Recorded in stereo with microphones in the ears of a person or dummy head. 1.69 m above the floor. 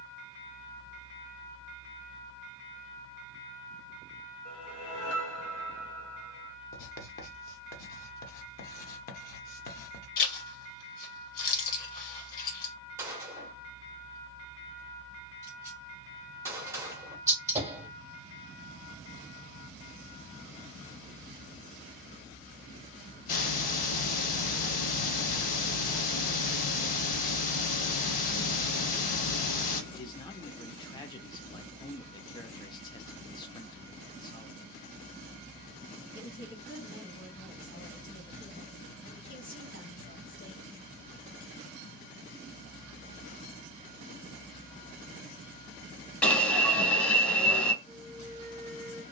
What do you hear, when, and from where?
4.5 s a whoosh: 80° left, 1.1 m
6.7 s writing: 50° left (ahead or behind), 0.7 m
10.2 s a zipper: 45° left (ahead or behind), 1.1 m
13.0 s a gunshot: 15° right (ahead or behind), 0.9 m
17.3 s a gunshot: 15° right (ahead or behind), 1.1 m
23.3 s a hiss: 45° left (ahead or behind), 0.9 m
29.9 s a man speaking: 20° left (ahead or behind), 0.5 m
36.1 s a woman speaking: 65° left (ahead or behind), 2 m
46.2 s an alarm: 10° left (ahead or behind), 0.7 m
47.8 s a flute: 15° right (ahead or behind), 1.3 m